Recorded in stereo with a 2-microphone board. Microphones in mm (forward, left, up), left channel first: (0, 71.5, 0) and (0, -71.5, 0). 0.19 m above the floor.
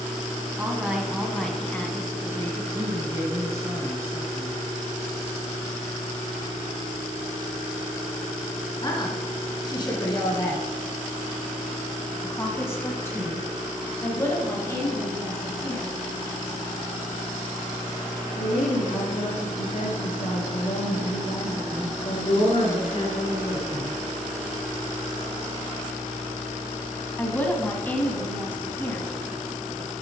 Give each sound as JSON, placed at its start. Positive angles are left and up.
{"t": 0.6, "sound": "a woman speaking", "side_deg": -10, "distance_m": 1.8}
{"t": 2.7, "sound": "a man speaking", "side_deg": -25, "distance_m": 1.6}
{"t": 8.8, "sound": "a woman speaking", "side_deg": 30, "distance_m": 1.8}
{"t": 12.2, "sound": "a woman speaking", "side_deg": 20, "distance_m": 1.5}
{"t": 14.0, "sound": "a woman speaking", "side_deg": 25, "distance_m": 3.0}
{"t": 18.4, "sound": "a woman speaking", "side_deg": 70, "distance_m": 2.5}
{"t": 22.1, "sound": "a woman speaking", "side_deg": 50, "distance_m": 2.5}
{"t": 27.2, "sound": "a woman speaking", "side_deg": 15, "distance_m": 1.3}